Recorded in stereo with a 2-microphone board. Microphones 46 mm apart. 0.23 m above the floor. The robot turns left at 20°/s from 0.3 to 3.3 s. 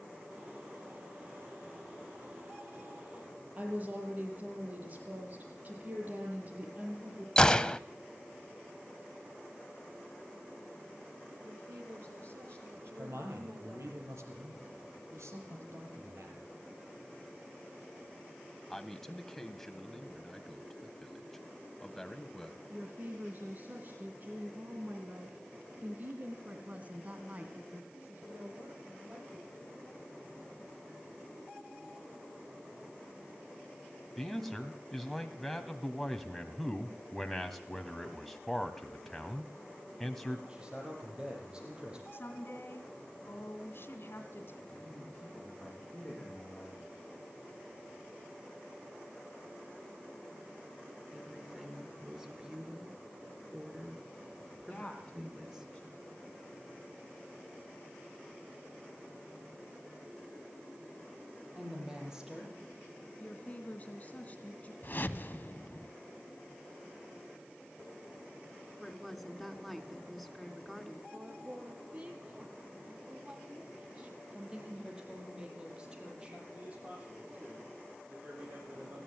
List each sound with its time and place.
3.6 s a woman speaking: 35° right (ahead or behind), 7.5 m
7.4 s a gunshot: 15° left (ahead or behind), 0.6 m
11.4 s a woman speaking: 60° right (ahead or behind), 5.5 m
13.0 s a man speaking: 75° right (ahead or behind), 7 m
18.7 s a man speaking: 5° left (ahead or behind), 1.3 m
22.7 s a woman speaking: 40° right (ahead or behind), 2.5 m
26.4 s a woman speaking: 35° right (ahead or behind), 2 m
27.9 s a woman speaking: 40° right (ahead or behind), 7 m
34.2 s a man speaking: 5° left (ahead or behind), 1.4 m
40.5 s a man speaking: 20° right (ahead or behind), 6.5 m
42.1 s a woman speaking: 55° left (ahead or behind), 2.5 m
44.6 s a man speaking: 20° left (ahead or behind), 8.5 m
51.1 s a woman speaking: 20° right (ahead or behind), 4 m
54.7 s a woman speaking: 20° left (ahead or behind), 2.5 m
61.5 s a woman speaking: 10° right (ahead or behind), 7.5 m
63.2 s a woman speaking: 35° left (ahead or behind), 2.5 m
64.8 s a whoosh: 45° left (ahead or behind), 0.8 m
68.8 s a woman speaking: centre (ahead or behind), 2.5 m
71.1 s a woman speaking: 35° right (ahead or behind), 5.5 m
74.3 s a woman speaking: 15° right (ahead or behind), 8 m
76.5 s a man speaking: 30° right (ahead or behind), 8.5 m